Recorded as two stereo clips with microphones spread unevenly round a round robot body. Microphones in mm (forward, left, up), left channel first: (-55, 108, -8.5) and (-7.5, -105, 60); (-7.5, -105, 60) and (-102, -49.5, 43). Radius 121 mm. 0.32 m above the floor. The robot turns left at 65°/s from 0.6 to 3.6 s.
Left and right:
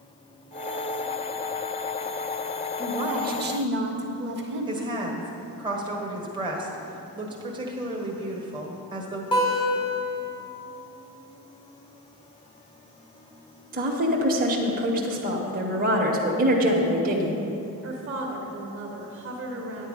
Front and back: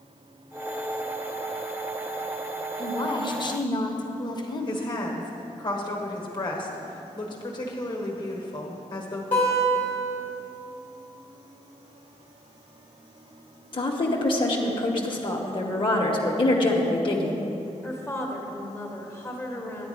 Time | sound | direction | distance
2.8 | a woman speaking | straight ahead | 1.1 m
4.7 | a woman speaking | 5° left | 1.4 m
9.3 | a guitar | 50° left | 2.5 m
13.7 | a woman speaking | 20° right | 1.1 m
17.8 | a woman speaking | 95° right | 1.7 m